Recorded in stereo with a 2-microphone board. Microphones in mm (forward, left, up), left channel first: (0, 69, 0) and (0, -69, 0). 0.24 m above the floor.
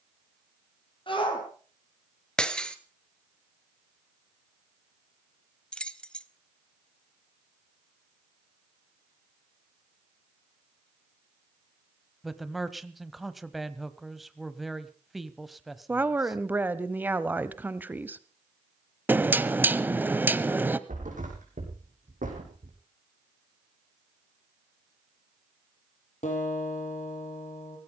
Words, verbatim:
But the merchants and contraband hookers were very feeble specimens. Flour and bread in the Allied countries.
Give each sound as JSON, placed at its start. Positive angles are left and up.
{"t": 1.1, "sound": "a shout", "side_deg": 40, "distance_m": 6.0}
{"t": 2.4, "sound": "breaking glass", "side_deg": 5, "distance_m": 1.3}
{"t": 5.7, "sound": "keys jangling", "side_deg": 5, "distance_m": 0.8}
{"t": 12.2, "sound": "a man speaking", "side_deg": 0, "distance_m": 1.1}
{"t": 15.9, "sound": "a woman speaking", "side_deg": -15, "distance_m": 0.9}
{"t": 19.1, "sound": "knocking", "side_deg": -15, "distance_m": 0.8}
{"t": 20.9, "sound": "a thud", "side_deg": -80, "distance_m": 5.5}
{"t": 26.2, "sound": "a guitar", "side_deg": 65, "distance_m": 6.0}